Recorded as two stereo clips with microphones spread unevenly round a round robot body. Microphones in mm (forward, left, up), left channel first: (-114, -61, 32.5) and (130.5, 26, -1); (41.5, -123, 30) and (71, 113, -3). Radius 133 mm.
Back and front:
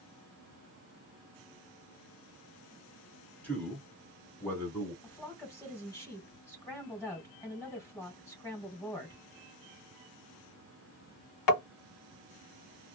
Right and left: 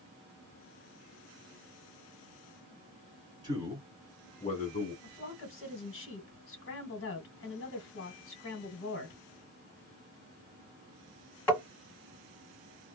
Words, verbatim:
Two, whether the... A flock of citizen sheep scrambled out, and another flock scrambled aboard.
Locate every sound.
3.4 s a man speaking: 105° left, 1.5 m; by 4.9 s 70° right, 1.8 m
5.0 s a woman speaking: 75° right, 1.4 m
11.5 s tapping: straight behind, 0.9 m